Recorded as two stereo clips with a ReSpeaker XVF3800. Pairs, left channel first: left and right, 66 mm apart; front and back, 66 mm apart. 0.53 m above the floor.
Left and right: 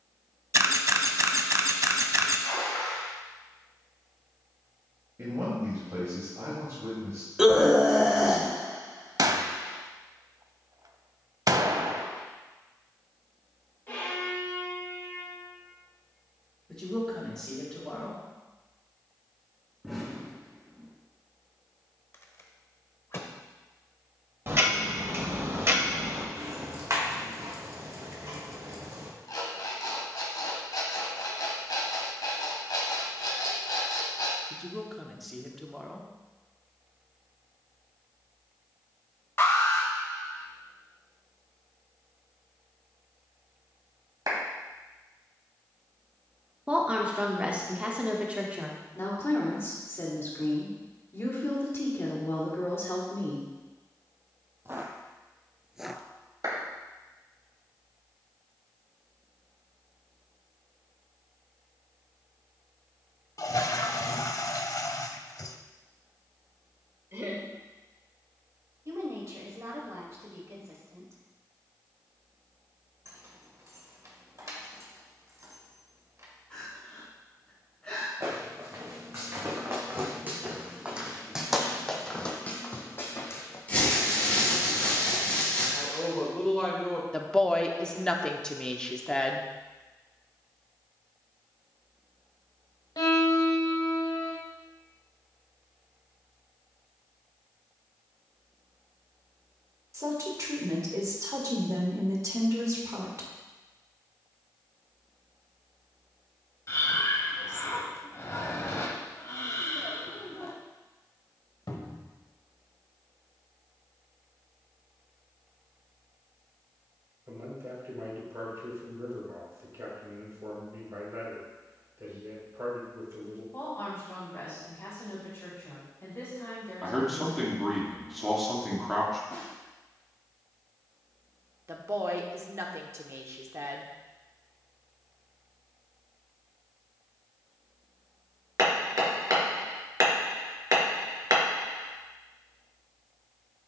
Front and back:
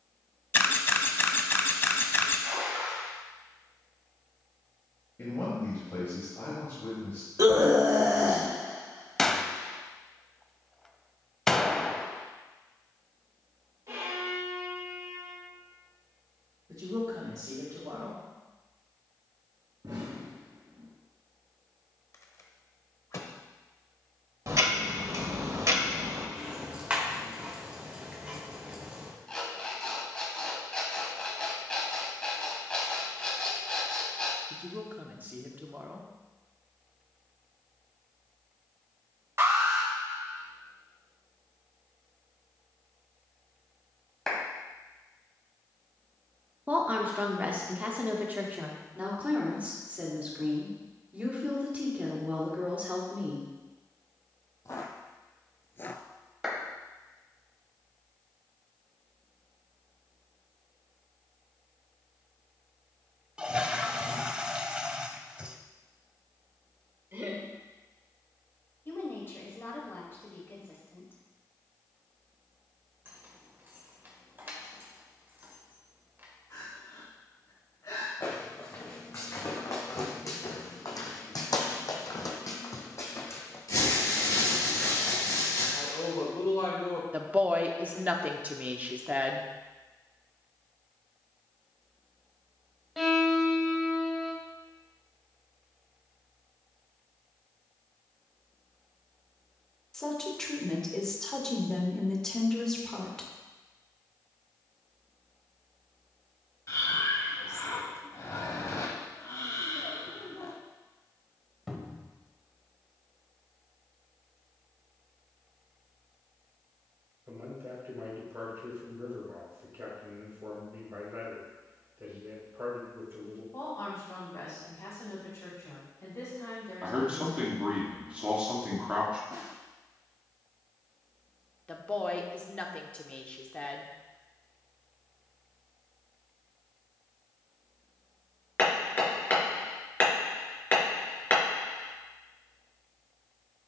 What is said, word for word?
In one of these places, I once witnessed. Ugh. But you will come and see them tomorrow? But you will come and see him tomorrow? Paul Armstrong rests in Casanova churchyard. "Now, Clarence," said Miss Green, "you fill the tea kettle while the girls help me." Human nature is not obliged to be consistent. Oh, what little I know of the boy is nothing to me," she said. Such a treatment is touching them in the tenderest part. A month after my departure from Rivermouth, the captain informed me by letter that he had parted with the little... Paul Armstrong rests in Casanova churchyard, and this time there is... I heard something breathing, saw something crouch. "The boy is nothing to me," she said.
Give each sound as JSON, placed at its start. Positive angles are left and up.
{"t": 0.5, "sound": "a camera shutter", "azimuth_deg": -55, "distance_m": 0.7}
{"t": 2.4, "sound": "a splash", "azimuth_deg": 110, "distance_m": 1.6}
{"t": 5.2, "sound": "a man speaking", "azimuth_deg": -50, "distance_m": 2.5}
{"t": 7.4, "sound": "a scream", "azimuth_deg": -170, "distance_m": 2.0}
{"t": 9.2, "sound": "a gunshot", "azimuth_deg": -85, "distance_m": 0.5}
{"t": 13.9, "sound": "a violin", "azimuth_deg": 145, "distance_m": 3.5}
{"t": 16.7, "sound": "a man speaking", "azimuth_deg": 170, "distance_m": 3.0}
{"t": 19.8, "sound": "an explosion", "azimuth_deg": 180, "distance_m": 2.5}
{"t": 22.1, "sound": "a rattle", "azimuth_deg": 40, "distance_m": 0.8}
{"t": 24.5, "sound": "ticking", "azimuth_deg": -140, "distance_m": 1.0}
{"t": 26.4, "sound": "ticking", "azimuth_deg": -110, "distance_m": 1.7}
{"t": 29.3, "sound": "an alarm clock", "azimuth_deg": 75, "distance_m": 1.7}
{"t": 34.5, "sound": "a man speaking", "azimuth_deg": 180, "distance_m": 0.9}
{"t": 39.4, "sound": "an alarm", "azimuth_deg": 135, "distance_m": 1.6}
{"t": 44.3, "sound": "a clap", "azimuth_deg": -80, "distance_m": 2.5}
{"t": 46.7, "sound": "a woman speaking", "azimuth_deg": -145, "distance_m": 1.1}
{"t": 49.0, "sound": "a woman speaking", "azimuth_deg": 120, "distance_m": 1.9}
{"t": 54.6, "sound": "footsteps", "azimuth_deg": -40, "distance_m": 1.2}
{"t": 56.4, "sound": "a clap", "azimuth_deg": -95, "distance_m": 2.5}
{"t": 63.4, "sound": "a toilet flushing", "azimuth_deg": 110, "distance_m": 0.5}
{"t": 67.1, "sound": "laughter", "azimuth_deg": -130, "distance_m": 1.6}
{"t": 68.8, "sound": "a woman speaking", "azimuth_deg": -50, "distance_m": 2.0}
{"t": 73.0, "sound": "keys jangling", "azimuth_deg": -125, "distance_m": 1.5}
{"t": 76.5, "sound": "crying", "azimuth_deg": 15, "distance_m": 3.5}
{"t": 78.2, "sound": "footsteps", "azimuth_deg": -50, "distance_m": 2.5}
{"t": 83.7, "sound": "crumpling", "azimuth_deg": 25, "distance_m": 3.5}
{"t": 85.8, "sound": "a man speaking", "azimuth_deg": 15, "distance_m": 1.7}
{"t": 87.1, "sound": "a woman speaking", "azimuth_deg": 155, "distance_m": 0.7}
{"t": 93.0, "sound": "a violin", "azimuth_deg": 95, "distance_m": 1.2}
{"t": 99.9, "sound": "a woman speaking", "azimuth_deg": -80, "distance_m": 1.6}
{"t": 106.7, "sound": "breathing", "azimuth_deg": 40, "distance_m": 1.0}
{"t": 111.7, "sound": "a cupboard door", "azimuth_deg": 90, "distance_m": 1.2}
{"t": 117.3, "sound": "a man speaking", "azimuth_deg": -130, "distance_m": 3.0}
{"t": 123.5, "sound": "a woman speaking", "azimuth_deg": 40, "distance_m": 3.5}
{"t": 126.8, "sound": "a man speaking", "azimuth_deg": -175, "distance_m": 1.3}
{"t": 129.3, "sound": "a snare drum", "azimuth_deg": 145, "distance_m": 2.0}
{"t": 131.7, "sound": "a woman speaking", "azimuth_deg": -65, "distance_m": 1.0}
{"t": 138.6, "sound": "hammering", "azimuth_deg": -60, "distance_m": 2.5}